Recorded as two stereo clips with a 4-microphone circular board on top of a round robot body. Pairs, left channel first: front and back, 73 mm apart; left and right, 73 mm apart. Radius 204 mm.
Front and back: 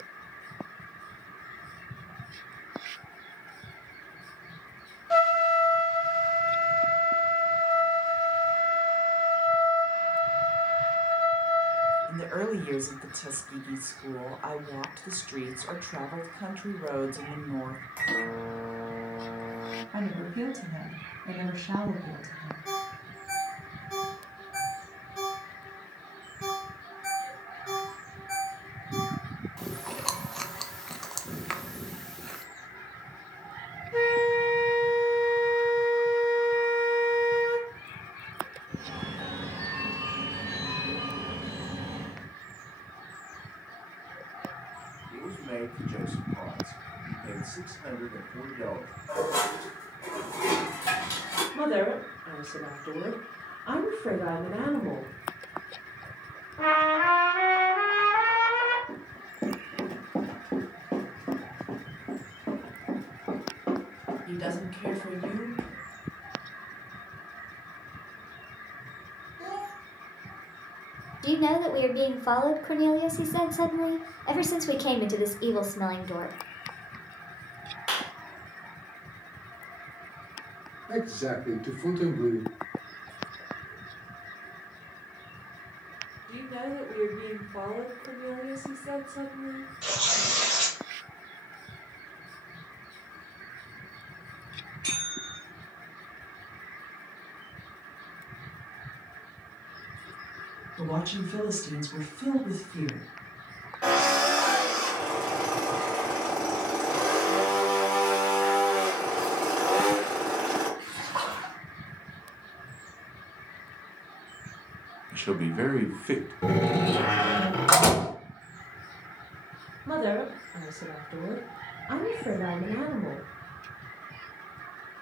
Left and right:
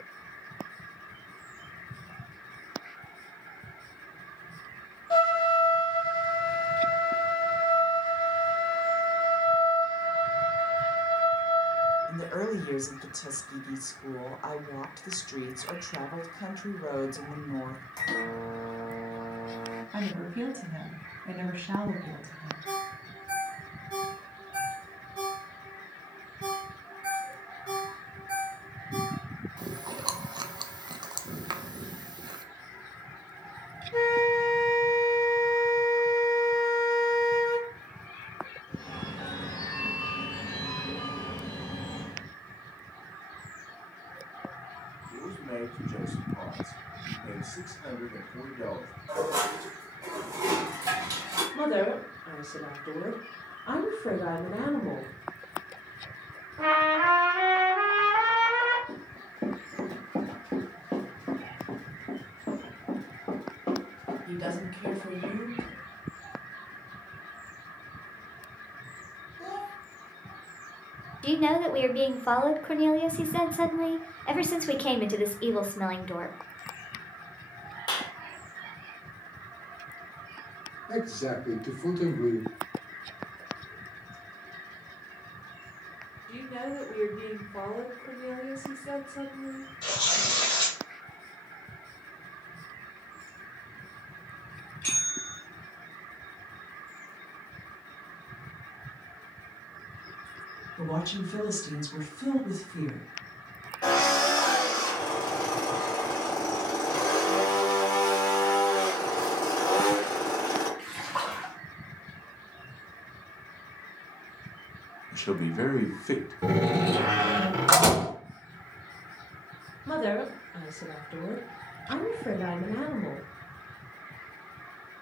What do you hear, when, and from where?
5.1 s a trumpet: 90° left, 0.8 m
12.1 s a woman speaking: 115° left, 0.7 m
18.0 s a microwave: 110° left, 0.9 m
19.9 s a woman speaking: 150° right, 1.1 m
22.6 s a ringtone: 100° right, 1.4 m
29.6 s chewing: 85° right, 0.5 m
33.9 s a flute: 120° left, 2.5 m
38.7 s a phone ringing: 125° left, 1.6 m
45.1 s a man speaking: 115° left, 1.6 m
49.1 s dishes clattering: 50° right, 2.0 m
51.5 s a woman speaking: 110° left, 1.7 m
56.6 s a trumpet: 60° right, 1.4 m
58.9 s running footsteps: 80° right, 1.3 m; by 65.3 s 105° left, 2.5 m
64.3 s a woman speaking: 90° right, 2.5 m
65.6 s a thud: 120° left, 2.5 m
69.4 s a child speaking: 130° left, 1.3 m
71.2 s a woman speaking: 20° left, 0.8 m
77.9 s a clap: 100° left, 1.7 m
80.9 s a man speaking: 115° left, 2 m
86.3 s a woman speaking: 135° left, 1.6 m
89.8 s tearing paper: 100° left, 2 m
94.8 s a bell: 155° left, 1.2 m
100.8 s a woman speaking: 125° left, 3 m
103.8 s a drill: 105° left, 2.5 m
110.8 s a splash: straight behind, 0.5 m
115.1 s a man speaking: 120° left, 0.9 m
116.4 s a door slam: 50° right, 2.5 m
119.9 s a woman speaking: 140° left, 0.9 m